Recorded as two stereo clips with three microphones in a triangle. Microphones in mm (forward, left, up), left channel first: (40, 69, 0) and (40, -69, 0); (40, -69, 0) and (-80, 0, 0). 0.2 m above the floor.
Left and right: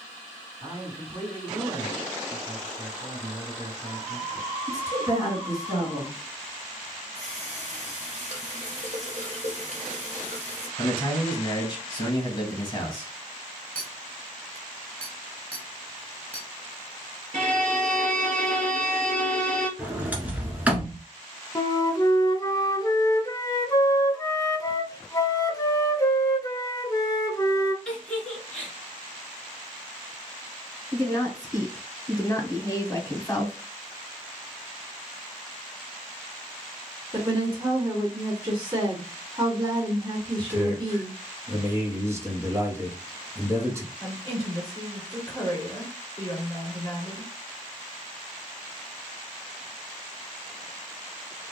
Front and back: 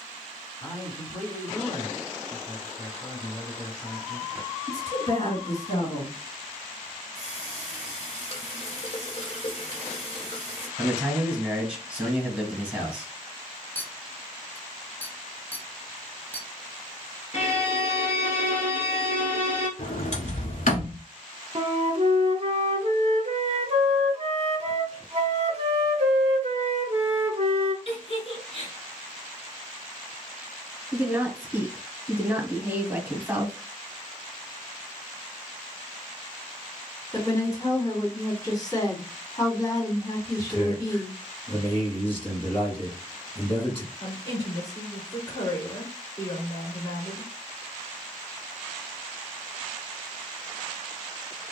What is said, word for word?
I am completely ruined. It's too bad, Gustavo. From the time of his marriage, Sonia had lived in his house. He did not speak. He did not behave like himself. But when I tell her what you have just said, how glad and happy she will be. Amazed and delighted, endeavored to... An intimacy with the courier, the young man demanded.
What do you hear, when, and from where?
0.6 s a man speaking: 80° right, 2.0 m
4.7 s a woman speaking: 35° right, 1.9 m
7.2 s a running tap: 70° right, 1.7 m
10.8 s a man speaking: 75° left, 1.5 m
13.8 s a clink: 20° left, 0.6 m
17.3 s a violin: 70° right, 1.0 m
19.8 s a sliding door: 10° right, 1.2 m
21.6 s a flute: 140° left, 0.5 m
27.9 s a giggle: 10° left, 1.2 m
30.9 s a woman speaking: 100° left, 1.1 m
37.1 s a woman speaking: 70° right, 1.8 m
40.4 s a man speaking: 30° right, 1.2 m
44.0 s a woman speaking: 30° left, 2 m